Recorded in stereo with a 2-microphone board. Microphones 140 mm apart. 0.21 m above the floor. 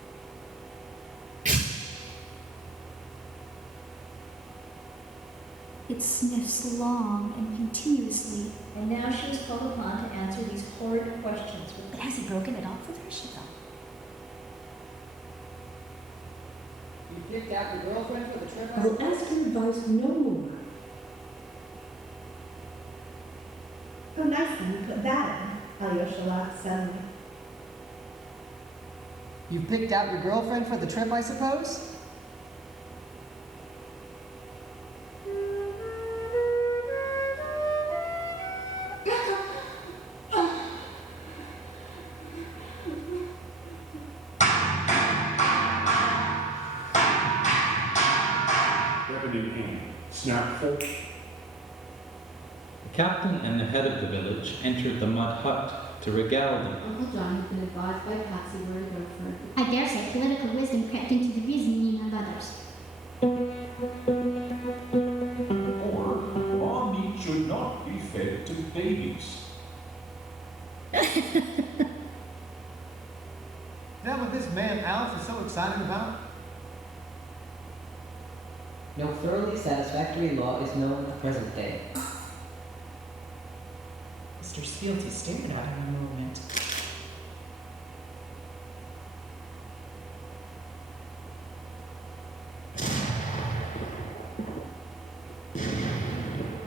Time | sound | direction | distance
1.4 | tearing paper | 55° right (ahead or behind) | 5.5 m
5.9 | a woman speaking | 10° left (ahead or behind) | 1.2 m
8.7 | a woman speaking | 60° left (ahead or behind) | 4 m
11.9 | a woman speaking | 10° right (ahead or behind) | 1.2 m
17.1 | a woman speaking | 65° right (ahead or behind) | 5 m
18.8 | a woman speaking | 45° left (ahead or behind) | 3.5 m
24.2 | a woman speaking | 60° right (ahead or behind) | 3.5 m
29.5 | a woman speaking | 25° right (ahead or behind) | 1.2 m
35.2 | a flute | 25° left (ahead or behind) | 1.2 m
39.0 | a gasp | 55° left (ahead or behind) | 2.5 m
44.4 | hammering | 55° left (ahead or behind) | 4.5 m
49.1 | a man speaking | 55° right (ahead or behind) | 5 m
50.8 | a finger snap | 10° left (ahead or behind) | 4 m
52.9 | a man speaking | 60° left (ahead or behind) | 2.5 m
56.8 | a woman speaking | 35° left (ahead or behind) | 3.5 m
59.6 | a woman speaking | 40° left (ahead or behind) | 2.5 m
63.2 | a piano | 50° left (ahead or behind) | 1.1 m
65.8 | a man speaking | 50° left (ahead or behind) | 5 m
70.9 | a giggle | 80° right | 0.8 m
74.0 | a man speaking | 20° right (ahead or behind) | 1.5 m
79.0 | a man speaking | 45° right (ahead or behind) | 5 m
82.0 | cutlery clinking | 30° left (ahead or behind) | 4 m
84.4 | a woman speaking | 50° right (ahead or behind) | 2.5 m
86.5 | crumpling | 70° left (ahead or behind) | 1.2 m
92.7 | an explosion | 70° left (ahead or behind) | 1.3 m